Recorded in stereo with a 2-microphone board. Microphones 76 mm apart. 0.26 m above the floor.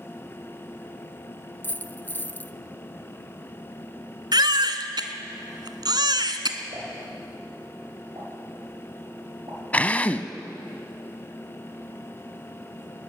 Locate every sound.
1.6 s a dropped coin: 25° left (ahead or behind), 0.7 m
4.3 s a baby crying: 70° right (ahead or behind), 1.3 m
6.7 s a pop: 80° right, 8.5 m
9.7 s a drill: 20° left (ahead or behind), 0.7 m